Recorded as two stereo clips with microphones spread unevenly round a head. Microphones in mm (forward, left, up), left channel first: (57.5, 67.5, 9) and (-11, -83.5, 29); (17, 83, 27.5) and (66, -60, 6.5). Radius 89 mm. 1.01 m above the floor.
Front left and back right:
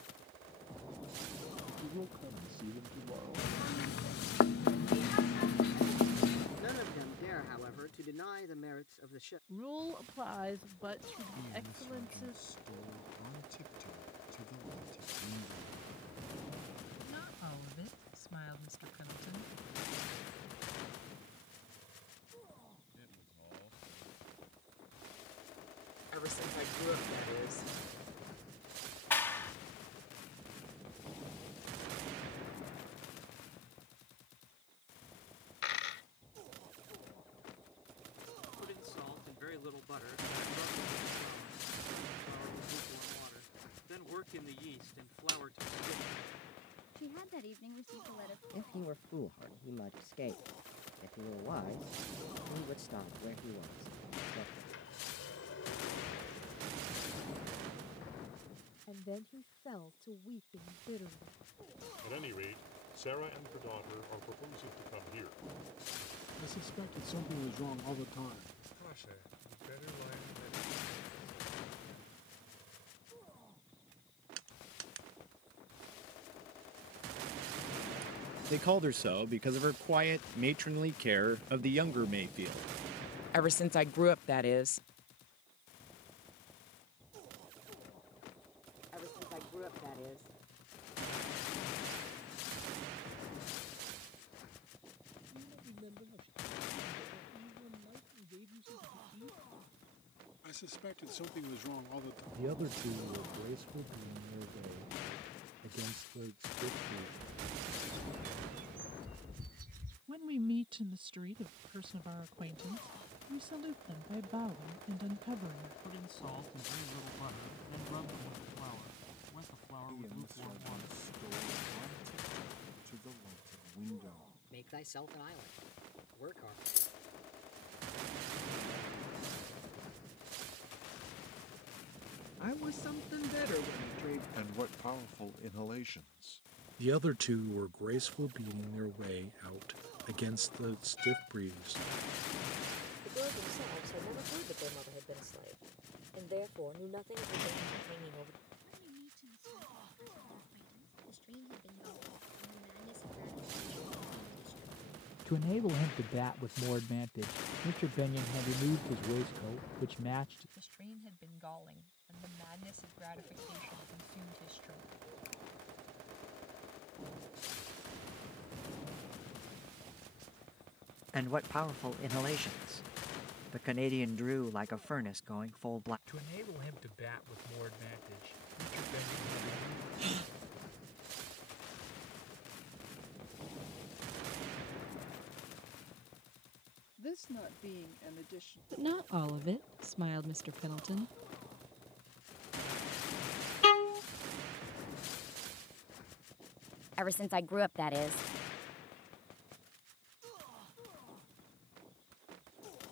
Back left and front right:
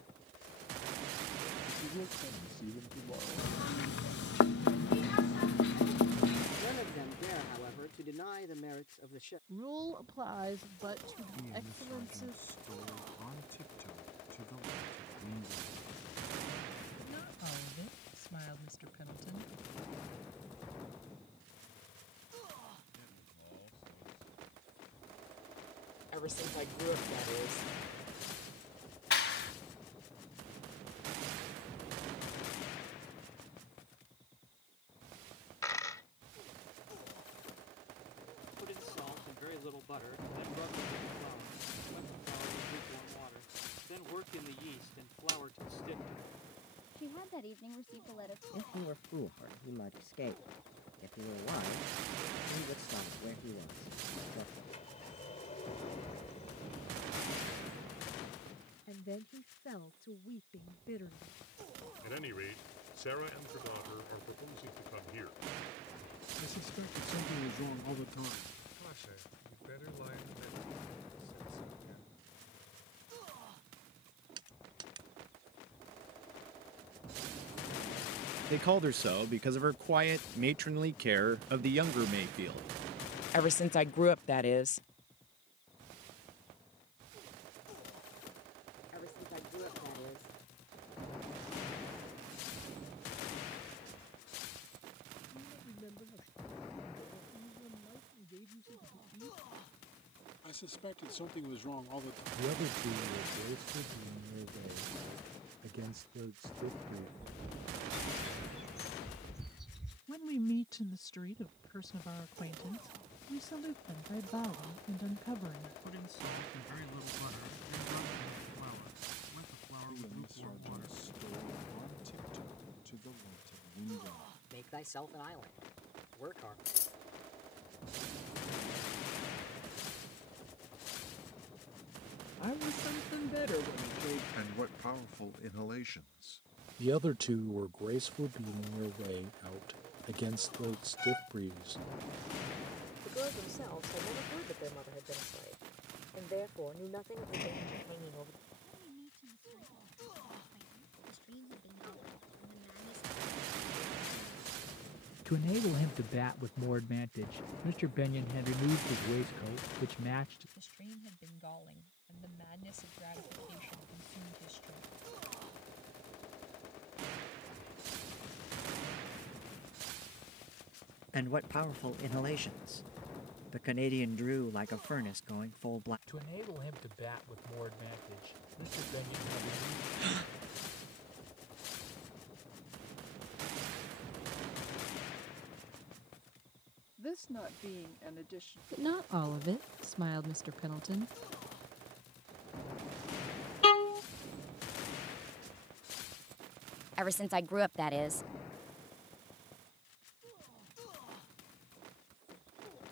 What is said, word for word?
You will come and see them tomorrow. None of them dare, however, to deny the merits of the ship. Rule applies, but to the excellences. On tiptoe to the light of England. Not all of it, smiled Mister Pendleton. Ever since I grew up, that is. Put in salt and very little butter, and rub the flour with lukewarm water. Then work in the yeast and flour to stick. She had that evening received a letter. If he were foolhardy, he might escape. If he were wise, he would stop where he was. And then he fell to weeping bitterly. At any rate, Sarah and her daughter are proposing to come here. I suspect that something is wrong all the time. Pasha, you better lie in bed. They called her so because of her quiet, matronly care of the younger Mayfield. Ever since I grew up, that is. Ever since I grew up, that is. I suspected something was wrong all the time. The other two were graceful in their way against the scripture. When we meet in the street a person of our acquaintance, we salute them by bowing and uncovering. Put in salt and very little butter, and rub it with flour. Wet the flour with lukewarm water. Store on tiptoe to the light of window. Make thyself an island. Work hard. I was something better when he came. And what powerful inhalations. The other two were graceful beating their way out against the stiff breeze. The girls themselves had never heard that their mother had been a slave, and therefore knew nothing of the danger hanging over them. When we meet in the street, the stream had been lowered, and the madness of To enable him to bat with more advantage, Mister Benyon had removed his waistcoat, which matched. The stream had been galling, and the madness of gratification consumed his strength. And what powerful inhalations. The Canadian drew like a furnace going full blast. To enable him to bat with more advantage, Mister Benyon had removed. This not being an addition. But not all of it, smiled Mister Pendleton. Ever since I grew up, that is.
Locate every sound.
1.7 s a man speaking: straight behind
3.4 s knocking: 105° left
6.6 s a man speaking: 70° left
9.5 s a woman speaking: 30° right
11.3 s a man speaking: 35° left
17.0 s a woman speaking: 85° left
22.9 s a man speaking: 105° left
26.1 s a woman speaking: 70° left
29.1 s a clap: 145° left
35.6 s a dropped coin: 40° left
38.6 s a man speaking: 65° left
45.3 s a snare drum: 135° right
46.9 s a woman speaking: 50° left
48.5 s a man speaking: 95° left
54.6 s a sliding door: 65° left
58.9 s a woman speaking: 120° left
62.0 s a man speaking: 125° left
66.4 s a man speaking: 125° left
68.8 s a man speaking: 110° left
74.4 s crushing: 135° right
78.5 s a man speaking: 75° right
83.3 s a woman speaking: 70° left
88.9 s a woman speaking: 150° left
95.3 s a man speaking: 175° right
100.4 s a man speaking: 55° left
102.3 s a man speaking: 75° right
107.2 s a bird: 160° right
110.1 s a woman speaking: straight behind
115.8 s a man speaking: 130° left
119.9 s a man speaking: 165° left
124.5 s a man speaking: 35° left
126.7 s scissors: 95° left
132.4 s a woman speaking: 55° left
134.3 s a man speaking: 120° left
136.8 s a man speaking: 135° right
141.0 s a violin: 40° left
143.1 s a woman speaking: 175° right
147.3 s an explosion: 90° left
148.6 s a woman speaking: 155° right
151.1 s a woman speaking: 120° left
155.2 s a man speaking: 120° left
160.6 s a woman speaking: 165° left
165.2 s a finger snap: 50° left
171.1 s a man speaking: 155° left
176.1 s a man speaking: 50° left
180.0 s a gasp: 65° right
187.0 s a woman speaking: 30° left
188.7 s a woman speaking: 80° right
193.6 s a violin: 65° left
197.0 s a woman speaking: 5° left